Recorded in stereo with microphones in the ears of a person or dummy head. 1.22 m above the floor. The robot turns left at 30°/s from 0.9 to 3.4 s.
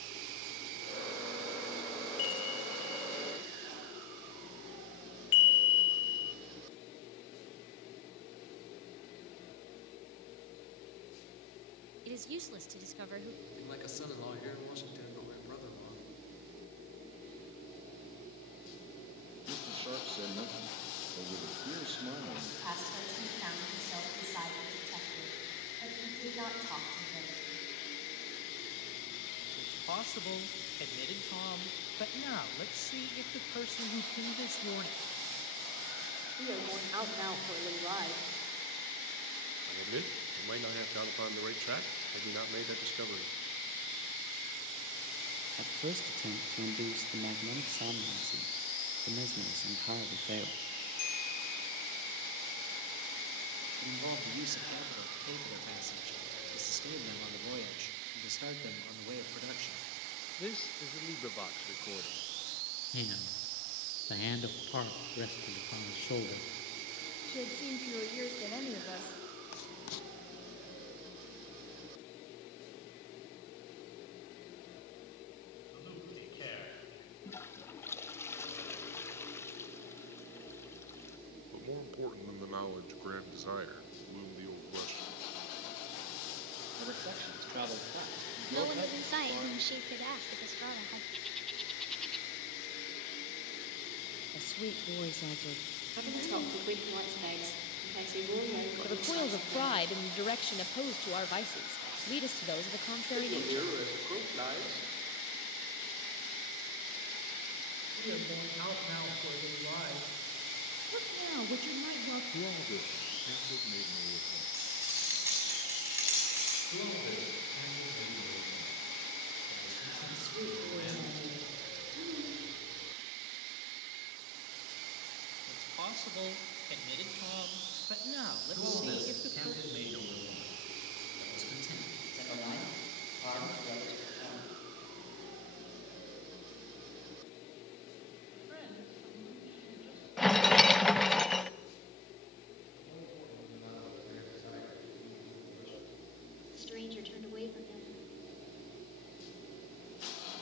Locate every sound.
2.2 s a chime: 20° left (ahead or behind), 0.6 m; by 6.3 s 25° left (ahead or behind), 0.6 m
12.1 s a woman speaking: 55° right (ahead or behind), 0.5 m
13.5 s a man speaking: 75° left (ahead or behind), 4 m
19.5 s a man speaking: 25° right (ahead or behind), 2.0 m
22.6 s a woman speaking: 5° right (ahead or behind), 8 m
29.6 s a man speaking: 55° left (ahead or behind), 1.3 m
36.4 s a woman speaking: 15° right (ahead or behind), 3 m
39.7 s a man speaking: 75° right (ahead or behind), 1.2 m
45.6 s a man speaking: 35° right (ahead or behind), 1.0 m
51.0 s a bell: 50° left (ahead or behind), 3 m
53.8 s a man speaking: 80° right, 1.8 m
60.4 s a man speaking: 5° left (ahead or behind), 0.8 m
62.9 s a man speaking: 60° left (ahead or behind), 1.0 m
67.3 s a woman speaking: 15° left (ahead or behind), 2 m
69.5 s writing: 85° left, 1.1 m
75.7 s a man speaking: 25° left (ahead or behind), 5.5 m
77.2 s a toilet flushing: 20° left (ahead or behind), 0.6 m
81.5 s a man speaking: 80° right, 0.9 m
86.8 s a man speaking: 50° right (ahead or behind), 2 m
88.5 s a woman speaking: 60° right (ahead or behind), 0.8 m
91.1 s a bird: 10° left (ahead or behind), 1.7 m
94.3 s a woman speaking: 45° left (ahead or behind), 0.8 m
96.0 s a woman speaking: 40° right (ahead or behind), 3.5 m
98.8 s a woman speaking: 30° left (ahead or behind), 0.5 m
103.1 s a man speaking: 25° right (ahead or behind), 3.5 m
108.0 s a woman speaking: 45° right (ahead or behind), 4.5 m
110.9 s a woman speaking: 65° right (ahead or behind), 1.7 m
112.3 s a man speaking: 55° left (ahead or behind), 1.4 m
114.5 s cutlery clinking: 10° right (ahead or behind), 6.5 m
116.7 s a man speaking: 80° left, 6 m
120.1 s a woman speaking: 70° right (ahead or behind), 4.5 m
125.5 s a man speaking: 65° right (ahead or behind), 1.8 m
128.6 s a man speaking: 75° right (ahead or behind), 5.5 m
132.1 s a man speaking: 35° left (ahead or behind), 8 m
138.3 s a woman speaking: 5° right (ahead or behind), 6.5 m
140.2 s a rattle: centre (ahead or behind), 0.6 m
142.8 s a man speaking: 45° left (ahead or behind), 6.5 m
146.5 s a woman speaking: centre (ahead or behind), 4 m